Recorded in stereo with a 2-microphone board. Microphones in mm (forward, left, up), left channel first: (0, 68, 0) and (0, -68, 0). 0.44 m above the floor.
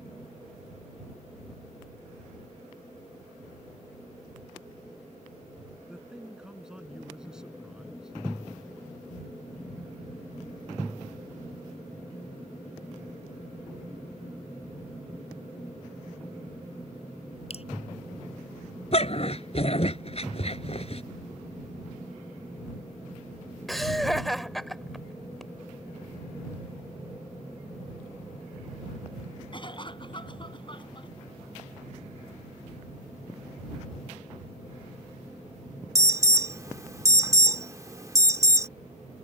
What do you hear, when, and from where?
5.9 s a man speaking: 5° right (ahead or behind)
17.5 s dripping: 45° left (ahead or behind)
18.9 s a dog barking: 50° left (ahead or behind)
23.7 s laughter: centre (ahead or behind)
29.5 s a cough: 35° left (ahead or behind)
36.0 s an alarm: 25° right (ahead or behind)